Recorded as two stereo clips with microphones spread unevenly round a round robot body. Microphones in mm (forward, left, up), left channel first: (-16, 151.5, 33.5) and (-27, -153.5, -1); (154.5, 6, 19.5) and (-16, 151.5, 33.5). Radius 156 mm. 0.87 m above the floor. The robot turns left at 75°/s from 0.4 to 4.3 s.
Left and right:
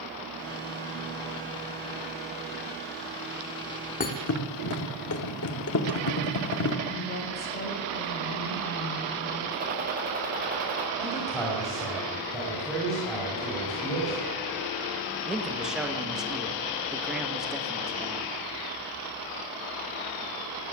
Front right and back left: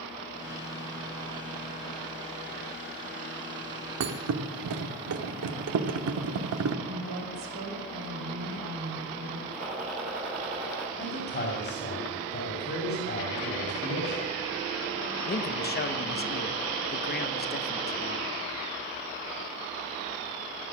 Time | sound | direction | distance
4.0 | a thud | 155° left | 1.1 m
6.8 | a woman speaking | 150° left | 4.5 m
9.5 | a gunshot | 155° right | 3.5 m
11.0 | a man speaking | straight ahead | 3 m
15.2 | a man speaking | 10° right | 1.1 m